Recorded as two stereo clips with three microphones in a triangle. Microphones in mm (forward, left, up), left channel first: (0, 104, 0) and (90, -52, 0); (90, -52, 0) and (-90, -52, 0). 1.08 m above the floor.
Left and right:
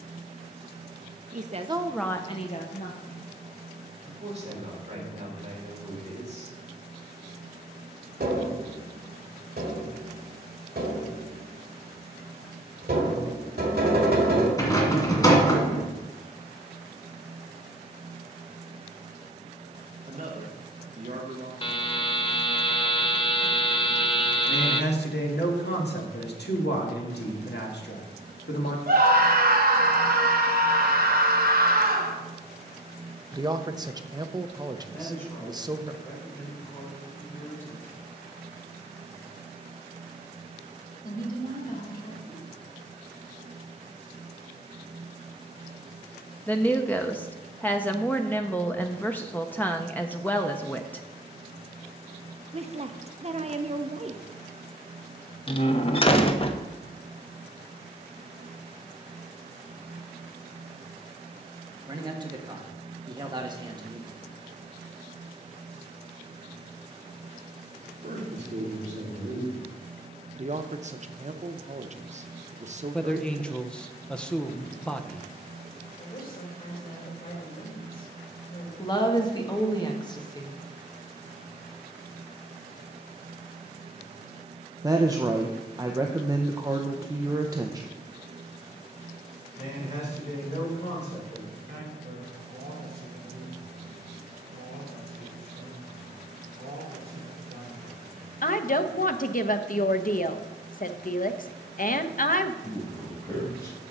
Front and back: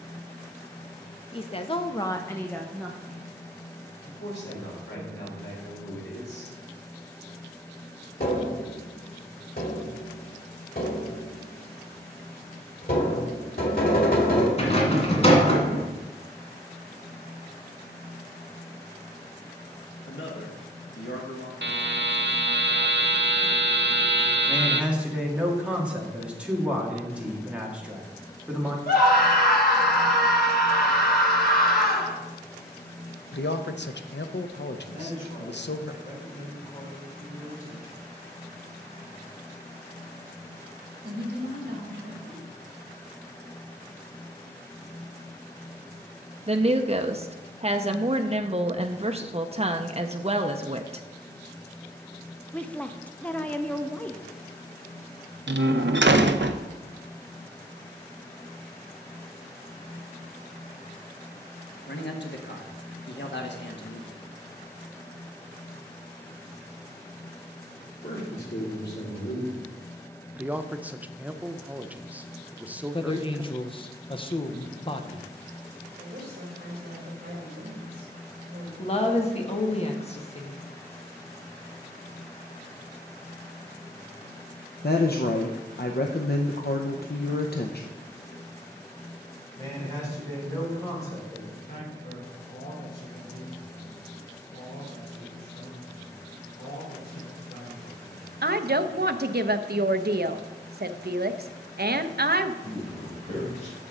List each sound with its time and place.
1.3 s a woman speaking: 50° right, 0.8 m; by 3.3 s 90° left, 1.4 m
4.0 s a man speaking: 10° right, 3.5 m
8.2 s tapping: 30° right, 1.6 m
14.6 s a rattle: 50° left, 2 m
20.1 s a man speaking: 10° right, 1.1 m
21.6 s a buzzer: straight behind, 0.6 m
24.5 s a man speaking: 95° left, 1.8 m
28.9 s a scream: 30° right, 1.2 m
33.3 s a man speaking: 10° left, 0.7 m
34.9 s a woman speaking: 40° left, 4.5 m
41.0 s a woman speaking: 155° left, 3 m
46.5 s a woman speaking: 165° right, 0.5 m
52.5 s a woman speaking: 80° right, 0.7 m
55.5 s a door slam: 175° left, 0.6 m
61.9 s a man speaking: 5° left, 1.4 m
68.0 s a man speaking: 10° right, 3.5 m
70.3 s a man speaking: 100° right, 0.7 m
72.9 s a man speaking: 35° left, 0.7 m
76.0 s a woman speaking: 155° left, 3.5 m
78.8 s a woman speaking: 55° left, 1.3 m
84.8 s a woman speaking: 10° left, 0.6 m
89.6 s a man speaking: 70° left, 5 m
91.5 s a man speaking: 30° right, 3 m
98.4 s a woman speaking: 155° left, 0.6 m
102.6 s a man speaking: 40° left, 5 m